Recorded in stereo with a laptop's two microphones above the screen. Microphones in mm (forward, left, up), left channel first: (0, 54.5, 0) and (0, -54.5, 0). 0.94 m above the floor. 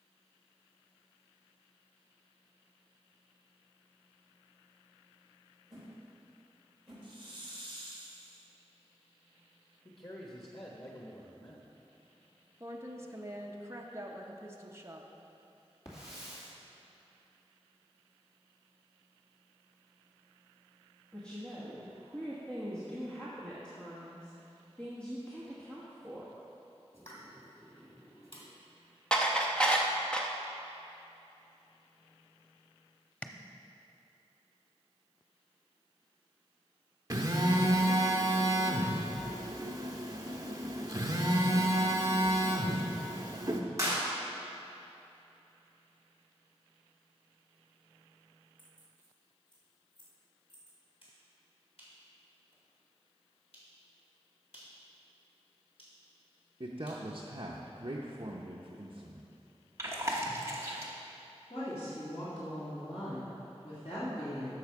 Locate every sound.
5.7 s a whoosh: centre (ahead or behind), 3.5 m
7.0 s a hiss: 45° right (ahead or behind), 1.1 m
9.8 s a man speaking: 50° left (ahead or behind), 1.1 m
12.6 s a woman speaking: 25° right (ahead or behind), 0.8 m
15.8 s a hiss: 65° left (ahead or behind), 2.5 m
21.1 s a woman speaking: 10° left (ahead or behind), 1.2 m
26.9 s a pop: 55° left (ahead or behind), 3 m
29.1 s dishes clattering: 10° left (ahead or behind), 0.7 m
33.2 s tapping: 15° left (ahead or behind), 0.7 m
37.1 s a phone buzzing: 30° right (ahead or behind), 0.8 m
43.8 s a clap: 30° right (ahead or behind), 1.7 m
48.6 s keys jangling: 50° left (ahead or behind), 3 m
51.0 s a finger snap: 60° left (ahead or behind), 2.5 m
56.6 s a man speaking: 45° right (ahead or behind), 0.7 m
59.8 s chewing: 25° right (ahead or behind), 1.0 m
61.5 s a woman speaking: 70° left (ahead or behind), 2.5 m